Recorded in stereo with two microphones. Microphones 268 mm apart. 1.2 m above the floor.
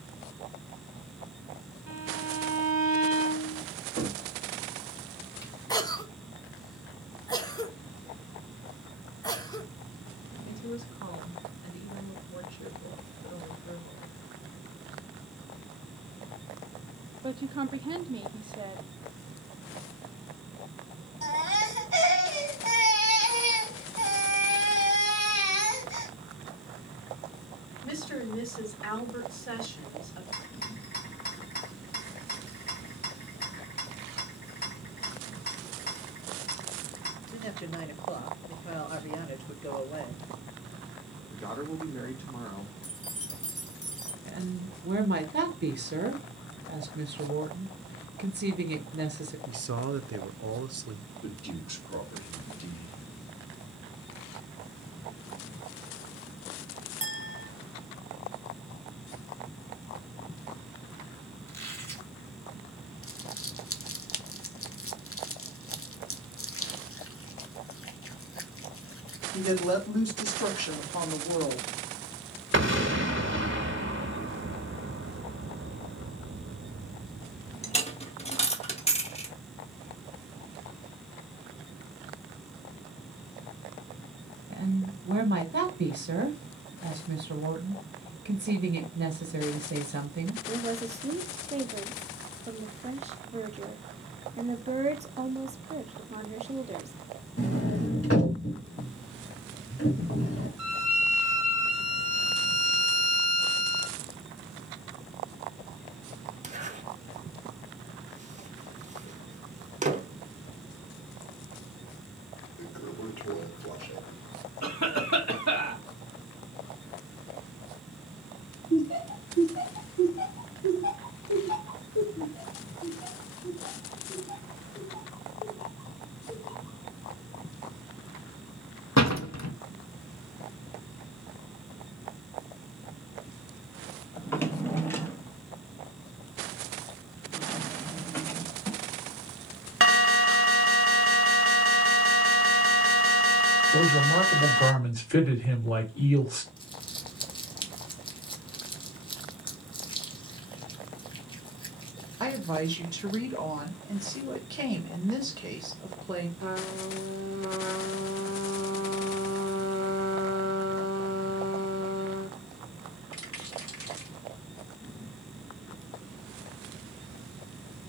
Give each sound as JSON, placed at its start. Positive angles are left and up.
{"t": 1.9, "sound": "a violin", "side_deg": 55, "distance_m": 2.0}
{"t": 4.0, "sound": "a cupboard door", "side_deg": 40, "distance_m": 1.9}
{"t": 5.7, "sound": "a cough", "side_deg": 15, "distance_m": 0.8}
{"t": 10.4, "sound": "a woman speaking", "side_deg": 70, "distance_m": 2.0}
{"t": 17.2, "sound": "a woman speaking", "side_deg": -20, "distance_m": 0.5}
{"t": 21.2, "sound": "a baby crying", "side_deg": 70, "distance_m": 2.5}
{"t": 27.8, "sound": "a woman speaking", "side_deg": 50, "distance_m": 2.5}
{"t": 30.3, "sound": "a rattle", "side_deg": 35, "distance_m": 1.3}
{"t": 37.3, "sound": "a man speaking", "side_deg": 30, "distance_m": 1.2}
{"t": 41.3, "sound": "a man speaking", "side_deg": 5, "distance_m": 1.2}
{"t": 42.8, "sound": "keys jangling", "side_deg": 60, "distance_m": 1.0}
{"t": 44.2, "sound": "a woman speaking", "side_deg": -40, "distance_m": 1.0}
{"t": 49.5, "sound": "a man speaking", "side_deg": -65, "distance_m": 0.6}
{"t": 51.2, "sound": "a man speaking", "side_deg": 75, "distance_m": 1.9}
{"t": 57.0, "sound": "a clink", "side_deg": -25, "distance_m": 0.8}
{"t": 61.5, "sound": "a squeak", "side_deg": 10, "distance_m": 1.9}
{"t": 63.0, "sound": "crumpling", "side_deg": 55, "distance_m": 0.5}
{"t": 69.3, "sound": "a woman speaking", "side_deg": 65, "distance_m": 1.9}
{"t": 72.5, "sound": "an explosion", "side_deg": -45, "distance_m": 1.3}
{"t": 77.6, "sound": "a dropped coin", "side_deg": 25, "distance_m": 0.9}
{"t": 84.5, "sound": "a woman speaking", "side_deg": -40, "distance_m": 1.4}
{"t": 90.5, "sound": "a woman speaking", "side_deg": -25, "distance_m": 0.6}
{"t": 97.4, "sound": "a sliding door", "side_deg": 55, "distance_m": 1.6}
{"t": 100.6, "sound": "a violin", "side_deg": 65, "distance_m": 1.7}
{"t": 106.4, "sound": "a zipper", "side_deg": -25, "distance_m": 0.9}
{"t": 112.6, "sound": "a toilet flushing", "side_deg": 65, "distance_m": 2.5}
{"t": 114.6, "sound": "a cough", "side_deg": 85, "distance_m": 2.0}
{"t": 118.7, "sound": "laughter", "side_deg": 70, "distance_m": 2.0}
{"t": 122.2, "sound": "laughter", "side_deg": 70, "distance_m": 3.0}
{"t": 129.0, "sound": "a door slam", "side_deg": 80, "distance_m": 0.8}
{"t": 134.2, "sound": "a drawer", "side_deg": 10, "distance_m": 0.7}
{"t": 139.8, "sound": "an alarm", "side_deg": -55, "distance_m": 0.7}
{"t": 143.7, "sound": "a man speaking", "side_deg": 70, "distance_m": 2.5}
{"t": 146.6, "sound": "crumpling", "side_deg": 20, "distance_m": 0.8}
{"t": 152.2, "sound": "a woman speaking", "side_deg": -15, "distance_m": 1.4}
{"t": 156.4, "sound": "a trumpet", "side_deg": -70, "distance_m": 1.0}
{"t": 163.1, "sound": "a rattle", "side_deg": 60, "distance_m": 2.5}